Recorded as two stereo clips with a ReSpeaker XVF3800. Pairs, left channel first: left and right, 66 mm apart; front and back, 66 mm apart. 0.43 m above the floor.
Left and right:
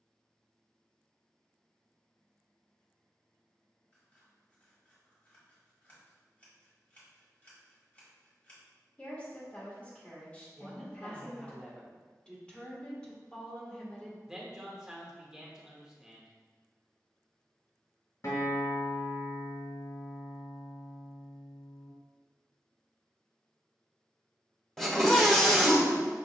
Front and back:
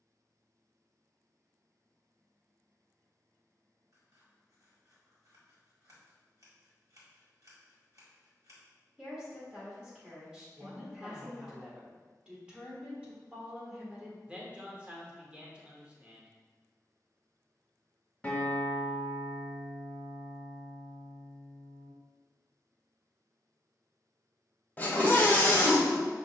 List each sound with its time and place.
3.9 s scissors: 155° left, 1.7 m
9.0 s a woman speaking: 120° left, 1.0 m
10.6 s a woman speaking: 145° left, 1.1 m
14.3 s a man speaking: 150° right, 0.7 m
18.2 s a guitar: 70° left, 1.3 m
24.8 s a scream: 15° left, 0.9 m